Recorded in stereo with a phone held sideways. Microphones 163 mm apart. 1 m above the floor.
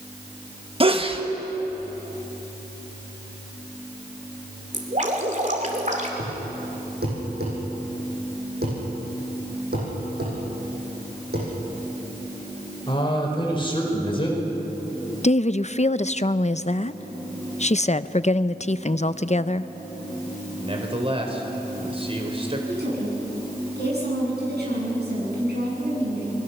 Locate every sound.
0.8 s a sneeze: 35° right (ahead or behind), 1.6 m
4.7 s dripping: 50° right (ahead or behind), 2.5 m
6.2 s a thud: 75° right (ahead or behind), 8 m
12.9 s a man speaking: 30° left (ahead or behind), 5 m
15.2 s a woman speaking: 45° left (ahead or behind), 0.5 m
20.6 s a man speaking: 35° right (ahead or behind), 4 m
22.7 s a woman speaking: 85° right, 8.5 m